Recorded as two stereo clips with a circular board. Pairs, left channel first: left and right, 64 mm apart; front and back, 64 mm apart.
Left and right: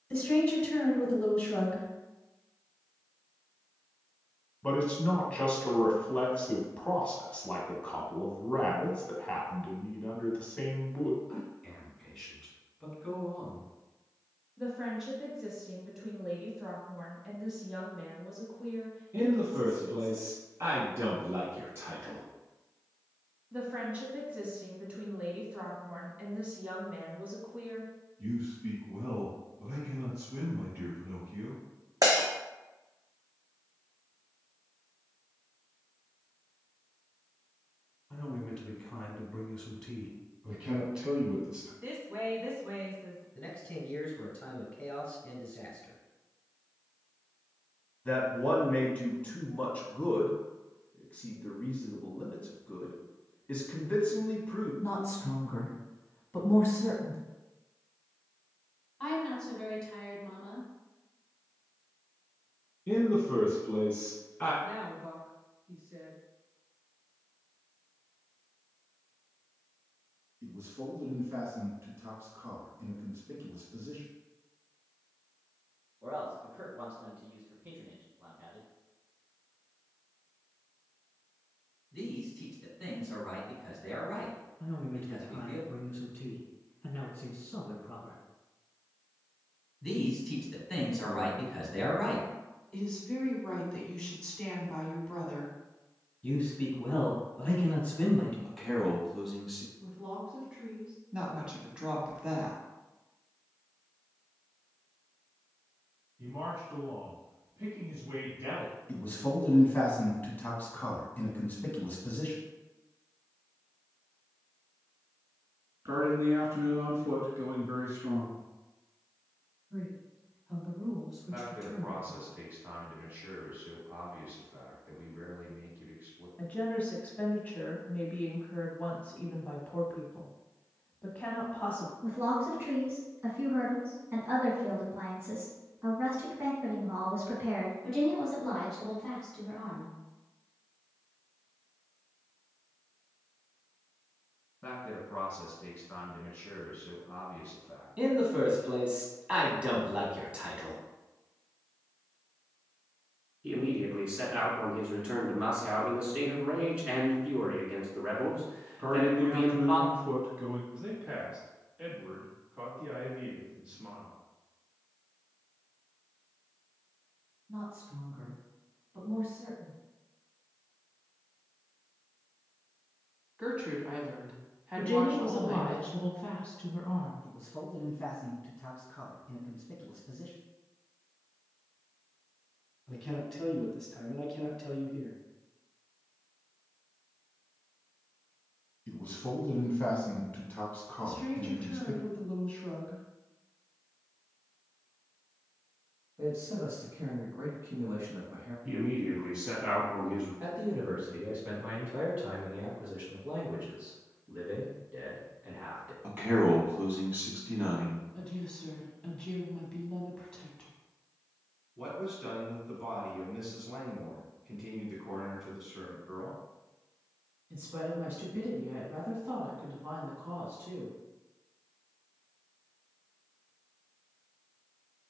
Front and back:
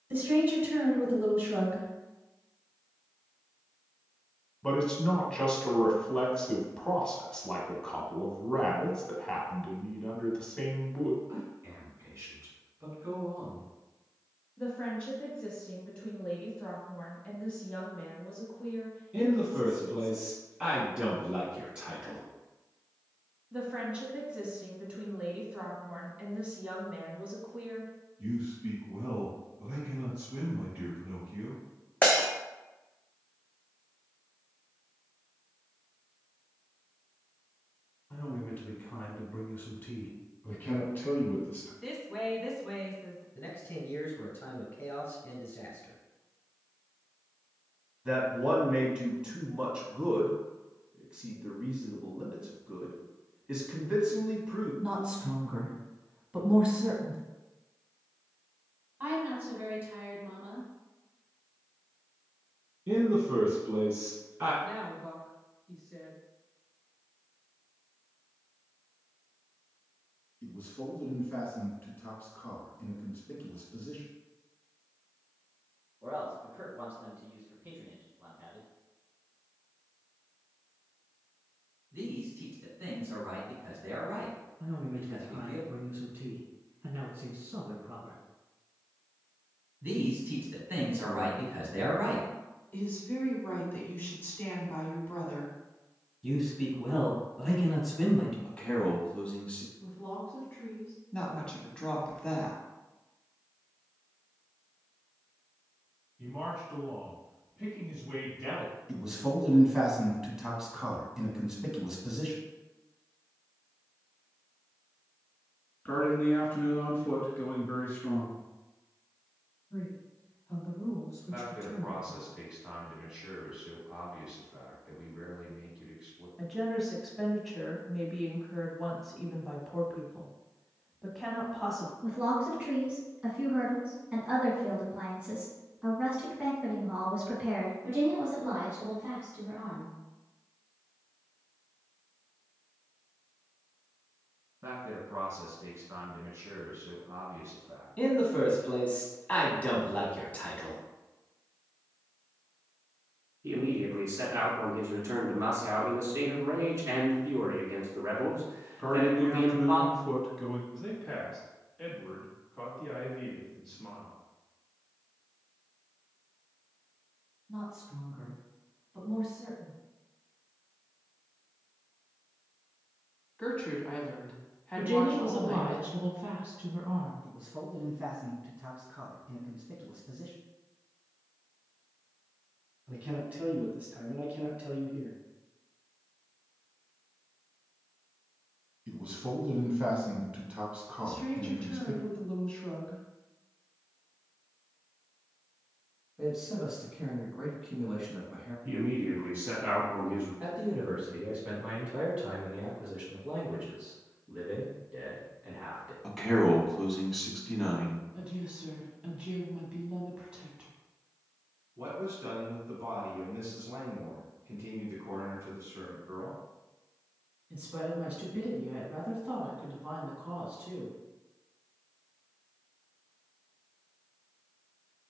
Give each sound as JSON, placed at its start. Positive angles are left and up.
{"t": 0.1, "sound": "a woman speaking", "azimuth_deg": 145, "distance_m": 1.3}
{"t": 4.6, "sound": "a man speaking", "azimuth_deg": 55, "distance_m": 1.0}
{"t": 11.3, "sound": "a man speaking", "azimuth_deg": 175, "distance_m": 1.9}
{"t": 14.6, "sound": "a woman speaking", "azimuth_deg": -20, "distance_m": 1.0}
{"t": 19.1, "sound": "a man speaking", "azimuth_deg": -110, "distance_m": 1.4}
{"t": 23.5, "sound": "a woman speaking", "azimuth_deg": -130, "distance_m": 1.2}
{"t": 28.2, "sound": "a man speaking", "azimuth_deg": -130, "distance_m": 1.9}
{"t": 32.0, "sound": "breaking glass", "azimuth_deg": -70, "distance_m": 1.2}
{"t": 38.1, "sound": "a man speaking", "azimuth_deg": 20, "distance_m": 1.2}
{"t": 40.4, "sound": "a man speaking", "azimuth_deg": -20, "distance_m": 1.7}
{"t": 41.8, "sound": "a woman speaking", "azimuth_deg": -100, "distance_m": 1.4}
{"t": 43.4, "sound": "a man speaking", "azimuth_deg": 30, "distance_m": 1.4}
{"t": 48.0, "sound": "a man speaking", "azimuth_deg": 120, "distance_m": 1.4}
{"t": 54.8, "sound": "a woman speaking", "azimuth_deg": 120, "distance_m": 1.1}
{"t": 59.0, "sound": "a woman speaking", "azimuth_deg": 155, "distance_m": 1.4}
{"t": 62.9, "sound": "a man speaking", "azimuth_deg": 140, "distance_m": 1.7}
{"t": 64.6, "sound": "a woman speaking", "azimuth_deg": -80, "distance_m": 1.6}
{"t": 70.4, "sound": "a man speaking", "azimuth_deg": -55, "distance_m": 1.9}
{"t": 76.0, "sound": "a man speaking", "azimuth_deg": -140, "distance_m": 1.9}
{"t": 81.9, "sound": "a man speaking", "azimuth_deg": -170, "distance_m": 1.8}
{"t": 84.6, "sound": "a man speaking", "azimuth_deg": 145, "distance_m": 1.6}
{"t": 89.8, "sound": "a man speaking", "azimuth_deg": 170, "distance_m": 1.5}
{"t": 92.7, "sound": "a woman speaking", "azimuth_deg": 25, "distance_m": 1.2}
{"t": 96.2, "sound": "a man speaking", "azimuth_deg": 85, "distance_m": 1.2}
{"t": 98.5, "sound": "a man speaking", "azimuth_deg": 0, "distance_m": 1.0}
{"t": 99.8, "sound": "a woman speaking", "azimuth_deg": -30, "distance_m": 1.1}
{"t": 101.1, "sound": "a woman speaking", "azimuth_deg": -45, "distance_m": 1.0}
{"t": 106.2, "sound": "a man speaking", "azimuth_deg": -115, "distance_m": 1.7}
{"t": 108.9, "sound": "a man speaking", "azimuth_deg": 105, "distance_m": 1.2}
{"t": 115.8, "sound": "a man speaking", "azimuth_deg": -55, "distance_m": 1.9}
{"t": 119.7, "sound": "a man speaking", "azimuth_deg": 0, "distance_m": 1.4}
{"t": 121.3, "sound": "a man speaking", "azimuth_deg": -115, "distance_m": 1.6}
{"t": 126.4, "sound": "a woman speaking", "azimuth_deg": 85, "distance_m": 1.1}
{"t": 132.0, "sound": "a woman speaking", "azimuth_deg": -120, "distance_m": 1.8}
{"t": 137.8, "sound": "a woman speaking", "azimuth_deg": 170, "distance_m": 1.2}
{"t": 144.6, "sound": "a man speaking", "azimuth_deg": 155, "distance_m": 1.7}
{"t": 148.0, "sound": "a man speaking", "azimuth_deg": -40, "distance_m": 1.1}
{"t": 153.4, "sound": "a man speaking", "azimuth_deg": -160, "distance_m": 1.9}
{"t": 158.8, "sound": "a man speaking", "azimuth_deg": -90, "distance_m": 1.1}
{"t": 160.7, "sound": "a man speaking", "azimuth_deg": -65, "distance_m": 1.2}
{"t": 167.5, "sound": "a woman speaking", "azimuth_deg": -110, "distance_m": 1.8}
{"t": 173.4, "sound": "a woman speaking", "azimuth_deg": -50, "distance_m": 1.1}
{"t": 174.8, "sound": "a woman speaking", "azimuth_deg": 145, "distance_m": 1.6}
{"t": 177.2, "sound": "a man speaking", "azimuth_deg": 130, "distance_m": 1.2}
{"t": 182.9, "sound": "a man speaking", "azimuth_deg": 165, "distance_m": 1.2}
{"t": 188.9, "sound": "a man speaking", "azimuth_deg": 125, "distance_m": 1.2}
{"t": 191.0, "sound": "a woman speaking", "azimuth_deg": 50, "distance_m": 1.1}
{"t": 196.2, "sound": "a man speaking", "azimuth_deg": -95, "distance_m": 1.4}
{"t": 198.7, "sound": "a man speaking", "azimuth_deg": -150, "distance_m": 1.3}
{"t": 200.4, "sound": "a man speaking", "azimuth_deg": -125, "distance_m": 1.3}
{"t": 206.0, "sound": "a man speaking", "azimuth_deg": -85, "distance_m": 1.2}
{"t": 208.1, "sound": "a woman speaking", "azimuth_deg": 140, "distance_m": 1.1}
{"t": 211.8, "sound": "a man speaking", "azimuth_deg": -175, "distance_m": 1.5}
{"t": 217.5, "sound": "a woman speaking", "azimuth_deg": -125, "distance_m": 1.9}